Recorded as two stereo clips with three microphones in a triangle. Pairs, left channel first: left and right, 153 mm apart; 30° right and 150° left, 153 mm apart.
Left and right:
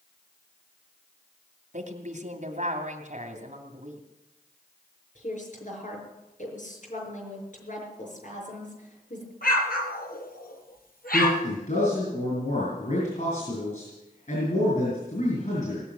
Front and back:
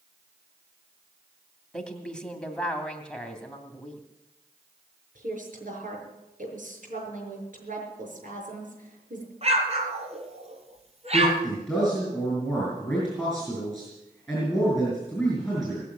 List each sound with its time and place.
1.7 s a woman speaking: 115° right, 2.5 m
5.2 s a woman speaking: 120° left, 6 m
9.4 s an explosion: 105° left, 1.9 m
11.1 s a man speaking: 60° left, 5.5 m